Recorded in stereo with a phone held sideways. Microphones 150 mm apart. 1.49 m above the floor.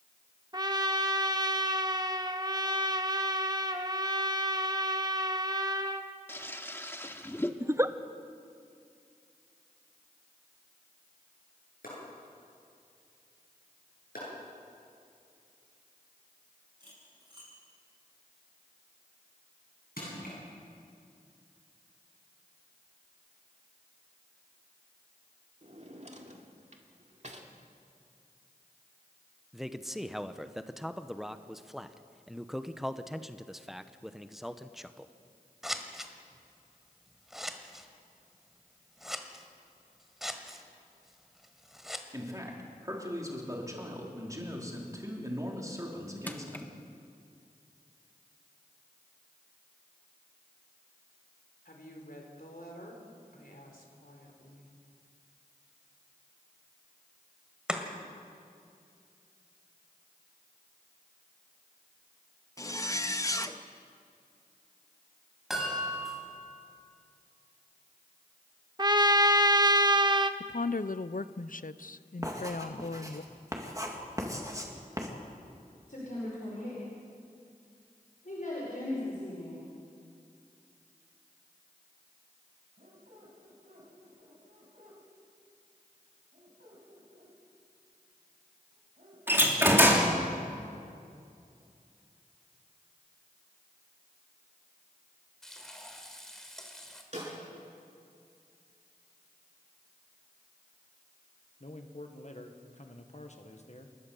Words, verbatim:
They could see, however, that the top of the rock was flat, and Mukoki called attention to this fact with an exultant chuckle. In fact, Hercules was but a child when Juno sent two enormous serpents against him. Have you read the letter? I asked quietly. Ponder little workmanships in crayon or in wood. September twenty-eighth. We met at Jenny's this evening. No important letter coming a parcel, is there?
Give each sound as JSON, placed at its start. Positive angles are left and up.
{"t": 0.5, "sound": "a trumpet", "side_deg": -25, "distance_m": 1.0}
{"t": 6.3, "sound": "a toilet flushing", "side_deg": 15, "distance_m": 1.0}
{"t": 7.6, "sound": "a giggle", "side_deg": -20, "distance_m": 0.6}
{"t": 11.8, "sound": "chopping", "side_deg": 75, "distance_m": 9.5}
{"t": 16.8, "sound": "cutlery clinking", "side_deg": -30, "distance_m": 7.5}
{"t": 20.0, "sound": "crushing", "side_deg": 80, "distance_m": 10.0}
{"t": 25.6, "sound": "a drawer", "side_deg": -50, "distance_m": 1.8}
{"t": 29.5, "sound": "a man speaking", "side_deg": 0, "distance_m": 0.7}
{"t": 35.6, "sound": "scissors", "side_deg": 0, "distance_m": 1.4}
{"t": 42.1, "sound": "a man speaking", "side_deg": -20, "distance_m": 3.5}
{"t": 46.3, "sound": "crushing", "side_deg": 10, "distance_m": 1.2}
{"t": 51.6, "sound": "a woman speaking", "side_deg": 80, "distance_m": 4.0}
{"t": 57.7, "sound": "chopping", "side_deg": -5, "distance_m": 1.9}
{"t": 62.6, "sound": "a zipper", "side_deg": 20, "distance_m": 0.8}
{"t": 65.5, "sound": "a chime", "side_deg": 0, "distance_m": 8.0}
{"t": 68.8, "sound": "a trumpet", "side_deg": -30, "distance_m": 0.8}
{"t": 70.4, "sound": "a woman speaking", "side_deg": 65, "distance_m": 0.5}
{"t": 72.2, "sound": "writing", "side_deg": -20, "distance_m": 2.5}
{"t": 75.9, "sound": "a woman speaking", "side_deg": 65, "distance_m": 5.5}
{"t": 82.8, "sound": "a squeak", "side_deg": -60, "distance_m": 4.5}
{"t": 89.3, "sound": "a door slam", "side_deg": -15, "distance_m": 2.5}
{"t": 95.4, "sound": "frying", "side_deg": 5, "distance_m": 2.0}
{"t": 97.1, "sound": "a snare drum", "side_deg": -45, "distance_m": 7.5}
{"t": 101.6, "sound": "a man speaking", "side_deg": 50, "distance_m": 1.4}